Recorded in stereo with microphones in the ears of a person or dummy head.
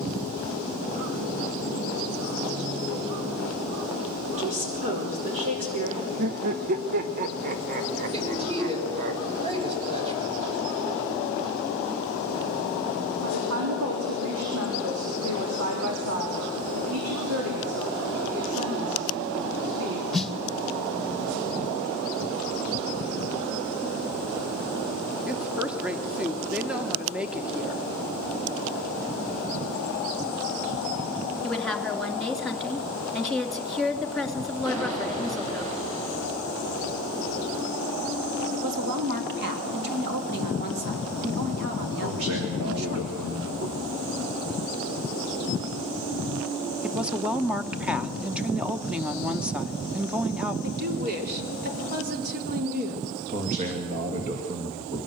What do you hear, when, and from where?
4.3 s a woman speaking: 40° right (ahead or behind), 5 m
6.2 s laughter: 50° right (ahead or behind), 0.8 m
8.1 s a woman speaking: 30° right (ahead or behind), 7 m
13.2 s a woman speaking: 85° right, 4 m
20.1 s a snare drum: centre (ahead or behind), 1.6 m
25.3 s a woman speaking: 5° right (ahead or behind), 1.1 m
31.4 s a woman speaking: 5° left (ahead or behind), 2.5 m
34.6 s an explosion: 35° right (ahead or behind), 8 m
38.5 s a woman speaking: 55° right (ahead or behind), 3 m
42.0 s a man speaking: 85° right, 3 m
46.8 s a woman speaking: 5° right (ahead or behind), 1.0 m
50.6 s a woman speaking: 50° right (ahead or behind), 3.5 m
53.3 s a man speaking: 40° right (ahead or behind), 2 m